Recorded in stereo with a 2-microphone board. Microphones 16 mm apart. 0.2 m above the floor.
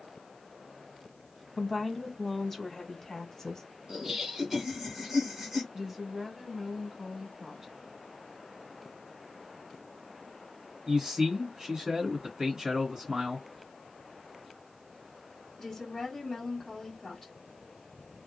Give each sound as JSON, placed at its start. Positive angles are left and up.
{"t": 1.6, "sound": "a woman speaking", "side_deg": 5, "distance_m": 1.2}
{"t": 3.9, "sound": "laughter", "side_deg": -20, "distance_m": 1.8}
{"t": 5.7, "sound": "a woman speaking", "side_deg": -20, "distance_m": 1.0}
{"t": 10.9, "sound": "a man speaking", "side_deg": -35, "distance_m": 1.8}
{"t": 15.6, "sound": "a woman speaking", "side_deg": 15, "distance_m": 1.6}